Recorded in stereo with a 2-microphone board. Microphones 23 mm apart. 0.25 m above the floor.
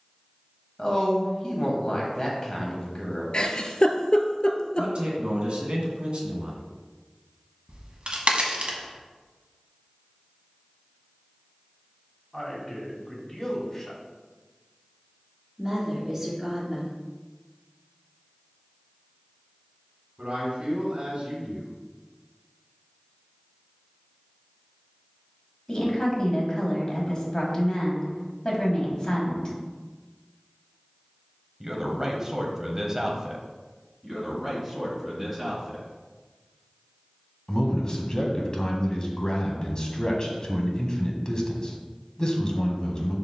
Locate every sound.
0.8 s a woman speaking: 30° left (ahead or behind), 1.3 m
3.3 s a giggle: 45° left (ahead or behind), 0.7 m
4.8 s a man speaking: 60° right (ahead or behind), 2 m
7.7 s a crack: 55° right (ahead or behind), 1.2 m
12.3 s a man speaking: 10° left (ahead or behind), 2 m
15.6 s a woman speaking: 5° right (ahead or behind), 2.5 m
20.2 s a man speaking: 45° right (ahead or behind), 1.8 m
25.7 s a woman speaking: 35° left (ahead or behind), 1.7 m
31.6 s a man speaking: 20° right (ahead or behind), 1.0 m
34.0 s a man speaking: 5° right (ahead or behind), 2.5 m
37.5 s a man speaking: 40° left (ahead or behind), 1.3 m